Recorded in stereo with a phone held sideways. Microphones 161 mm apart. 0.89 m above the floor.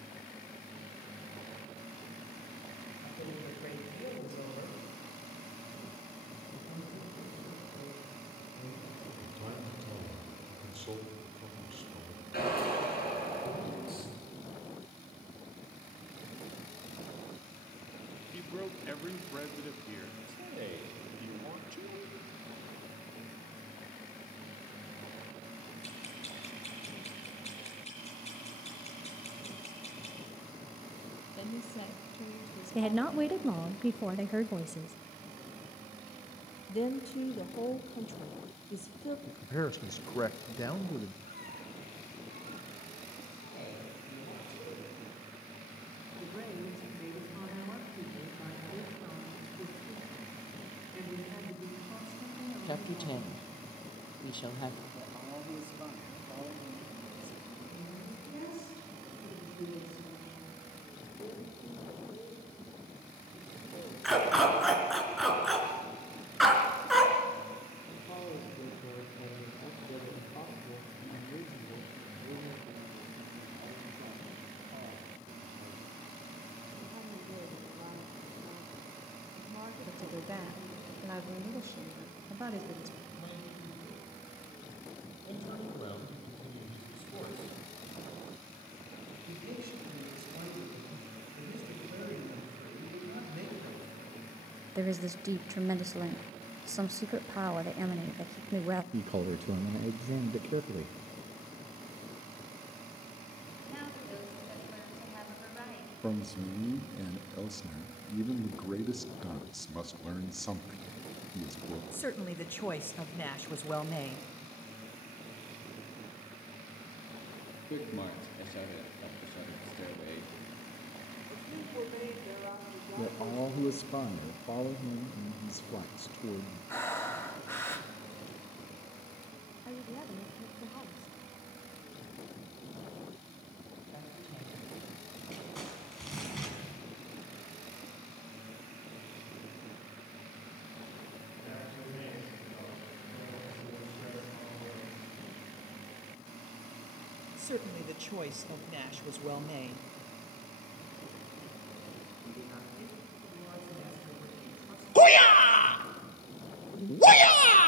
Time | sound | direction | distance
3.0 | a woman speaking | 80° left | 4.5 m
6.5 | a man speaking | 75° left (ahead or behind) | 5 m
9.2 | a man speaking | 40° right (ahead or behind) | 3.5 m
12.3 | a drill | 75° left (ahead or behind) | 7 m
18.3 | a man speaking | 10° left (ahead or behind) | 1.1 m
20.3 | a man speaking | 55° right (ahead or behind) | 1.8 m
25.8 | ticking | 40° left (ahead or behind) | 6 m
31.4 | a woman speaking | 40° left (ahead or behind) | 1.1 m
32.8 | a woman speaking | centre (ahead or behind) | 0.5 m
36.7 | a woman speaking | 40° left (ahead or behind) | 0.8 m
39.3 | a man speaking | 25° left (ahead or behind) | 0.5 m
41.2 | a squeak | 75° right (ahead or behind) | 1.8 m
43.3 | a man speaking | 80° left | 6.5 m
46.2 | a woman speaking | centre (ahead or behind) | 3 m
52.6 | a woman speaking | 30° left (ahead or behind) | 0.8 m
54.9 | a man speaking | 10° right (ahead or behind) | 1.8 m
57.4 | a woman speaking | 75° left (ahead or behind) | 9.5 m
61.1 | a woman speaking | 20° left (ahead or behind) | 3 m
64.0 | a dog barking | centre (ahead or behind) | 4 m
67.9 | a man speaking | 40° left (ahead or behind) | 1.9 m
72.1 | a man speaking | 70° right (ahead or behind) | 2 m
76.9 | a woman speaking | 40° right (ahead or behind) | 1.2 m
79.9 | a woman speaking | 15° right (ahead or behind) | 1.6 m
83.1 | a man speaking | 35° left (ahead or behind) | 4 m
89.3 | a man speaking | 85° right | 4.5 m
94.8 | a woman speaking | 20° right (ahead or behind) | 0.5 m
98.9 | a man speaking | 45° right (ahead or behind) | 0.5 m
103.7 | a woman speaking | 5° left (ahead or behind) | 6 m
106.0 | a man speaking | centre (ahead or behind) | 1.0 m
111.9 | a man speaking | 15° left (ahead or behind) | 0.8 m
117.7 | a man speaking | 55° left (ahead or behind) | 1.3 m
121.3 | a woman speaking | 50° right (ahead or behind) | 2.5 m
123.0 | a man speaking | 40° left (ahead or behind) | 0.7 m
126.7 | breathing | 15° left (ahead or behind) | 1.4 m
129.7 | a woman speaking | 15° left (ahead or behind) | 0.7 m
133.9 | a woman speaking | 30° left (ahead or behind) | 6 m
135.3 | crumpling | centre (ahead or behind) | 6.5 m
141.3 | a man speaking | 35° left (ahead or behind) | 8.5 m
147.4 | a man speaking | 50° right (ahead or behind) | 0.8 m
152.2 | a man speaking | 10° right (ahead or behind) | 7.5 m
154.9 | a shout | 55° left (ahead or behind) | 0.8 m